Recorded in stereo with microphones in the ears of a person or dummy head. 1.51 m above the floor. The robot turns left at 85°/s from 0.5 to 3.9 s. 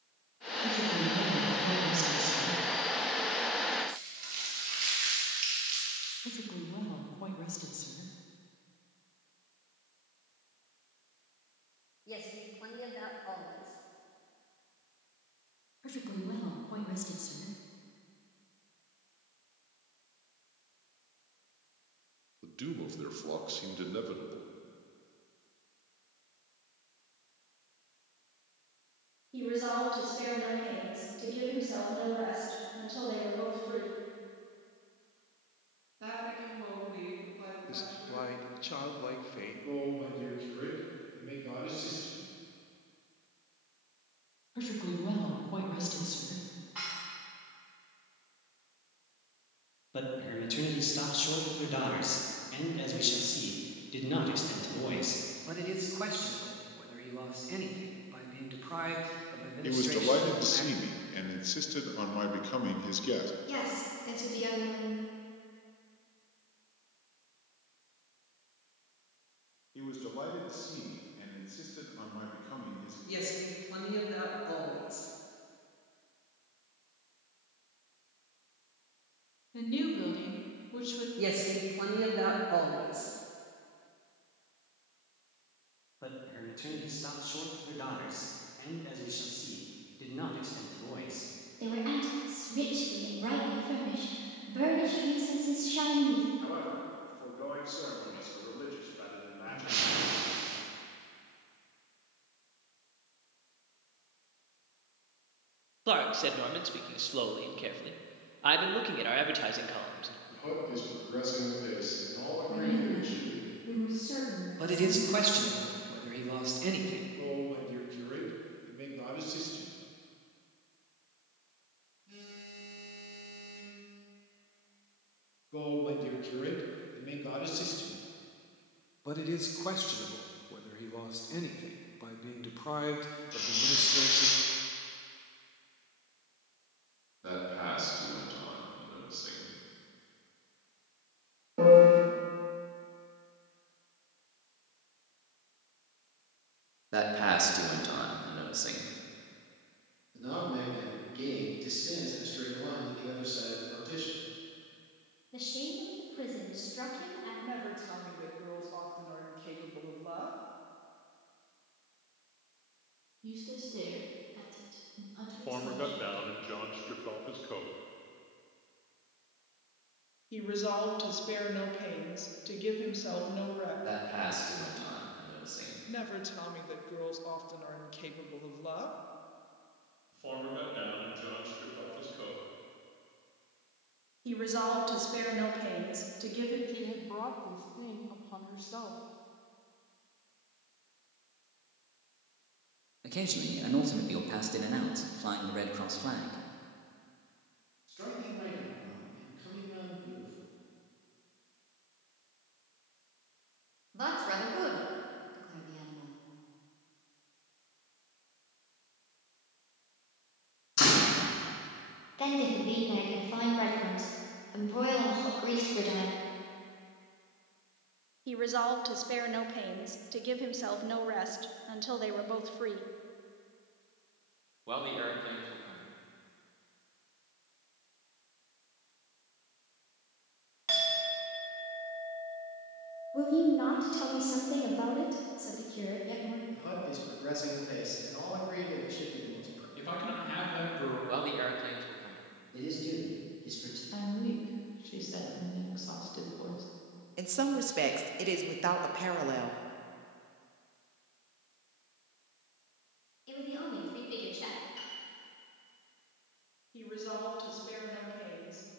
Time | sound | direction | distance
0.6 | a woman speaking | 15° left | 1.7 m
3.9 | crumpling | 50° right (ahead or behind) | 1.8 m
6.2 | a woman speaking | 40° left (ahead or behind) | 0.7 m
12.1 | a woman speaking | 20° left (ahead or behind) | 1.2 m
15.8 | a woman speaking | 60° left (ahead or behind) | 1.1 m
22.4 | a man speaking | 65° right (ahead or behind) | 0.8 m
29.3 | a woman speaking | 25° right (ahead or behind) | 1.7 m
36.0 | a woman speaking | 70° right (ahead or behind) | 2 m
37.7 | a man speaking | 55° left (ahead or behind) | 0.7 m
39.6 | a man speaking | 30° right (ahead or behind) | 3.5 m
44.5 | a woman speaking | 30° left (ahead or behind) | 1.6 m
46.8 | dishes clattering | 5° right (ahead or behind) | 3 m
49.9 | a man speaking | 35° left (ahead or behind) | 1.3 m
55.5 | a man speaking | 10° right (ahead or behind) | 1.0 m
59.6 | a man speaking | 45° left (ahead or behind) | 0.7 m
63.5 | a woman speaking | 65° left (ahead or behind) | 1.8 m
69.8 | a man speaking | 35° left (ahead or behind) | 0.8 m
73.1 | a woman speaking | 80° left | 1.3 m
79.5 | a woman speaking | 65° left (ahead or behind) | 1.2 m
81.2 | a woman speaking | 55° right (ahead or behind) | 0.7 m
86.0 | a man speaking | 20° left (ahead or behind) | 1.2 m
91.6 | a woman speaking | 50° right (ahead or behind) | 1.4 m
96.4 | a man speaking | 65° left (ahead or behind) | 2.5 m
99.5 | a whoosh | 60° right (ahead or behind) | 0.9 m
105.9 | a man speaking | 45° right (ahead or behind) | 0.7 m
110.3 | a man speaking | 75° left (ahead or behind) | 2.5 m
112.5 | a woman speaking | 45° left (ahead or behind) | 1.2 m
114.6 | a man speaking | 45° right (ahead or behind) | 1.1 m
117.2 | a man speaking | 70° right (ahead or behind) | 1.7 m
122.1 | a phone buzzing | 35° right (ahead or behind) | 3 m
125.5 | a man speaking | 65° left (ahead or behind) | 1.2 m
129.1 | a man speaking | 20° left (ahead or behind) | 0.6 m
133.3 | tearing paper | 70° left (ahead or behind) | 1.8 m
137.2 | a man speaking | 85° right | 3 m
141.6 | a piano | 50° right (ahead or behind) | 2 m
146.9 | a man speaking | 65° right (ahead or behind) | 0.9 m
150.1 | a man speaking | 60° right (ahead or behind) | 2.5 m
155.3 | a woman speaking | 25° left (ahead or behind) | 1.8 m
157.4 | a woman speaking | 45° right (ahead or behind) | 0.8 m
163.2 | a woman speaking | 85° right | 1.2 m
165.3 | a man speaking | 5° left (ahead or behind) | 0.9 m
170.3 | a woman speaking | 35° left (ahead or behind) | 1.1 m
173.8 | a man speaking | 40° right (ahead or behind) | 1.5 m
175.9 | a woman speaking | 35° left (ahead or behind) | 0.6 m
180.1 | a man speaking | 85° right | 2.5 m
184.2 | a woman speaking | 75° right (ahead or behind) | 1.3 m
186.7 | a woman speaking | 25° left (ahead or behind) | 0.6 m
193.0 | a man speaking | 55° right (ahead or behind) | 0.7 m
197.9 | a man speaking | 80° right | 2 m
203.9 | a woman speaking | 45° right (ahead or behind) | 1.4 m
210.8 | a door slam | 65° left (ahead or behind) | 1.6 m
212.2 | a woman speaking | 35° left (ahead or behind) | 1.3 m
218.3 | a woman speaking | 65° right (ahead or behind) | 0.6 m
224.7 | a man speaking | 30° right (ahead or behind) | 0.9 m
230.7 | a clink | 10° right (ahead or behind) | 1.3 m
233.1 | a woman speaking | 25° left (ahead or behind) | 1.2 m
236.5 | a man speaking | 65° left (ahead or behind) | 1.6 m
239.8 | a man speaking | 40° left (ahead or behind) | 2 m
241.1 | a man speaking | 45° right (ahead or behind) | 0.9 m
242.5 | a man speaking | 30° right (ahead or behind) | 3 m
243.9 | a woman speaking | 55° left (ahead or behind) | 1.4 m
247.2 | a woman speaking | 55° right (ahead or behind) | 0.6 m
253.3 | a woman speaking | 70° left (ahead or behind) | 1.7 m
254.8 | a piano | 80° left | 2.5 m
256.7 | a woman speaking | 60° left (ahead or behind) | 2 m